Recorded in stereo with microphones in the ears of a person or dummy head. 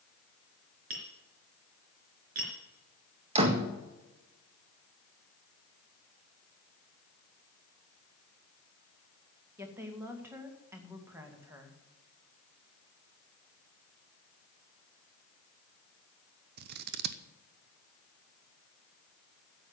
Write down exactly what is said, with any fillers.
Yet they loved her and were proud of her.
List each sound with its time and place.
0.9 s tapping: 45° right (ahead or behind), 3 m
3.4 s a door slam: 30° right (ahead or behind), 1.6 m
9.6 s a woman speaking: 15° right (ahead or behind), 2 m
16.6 s scissors: 55° right (ahead or behind), 0.7 m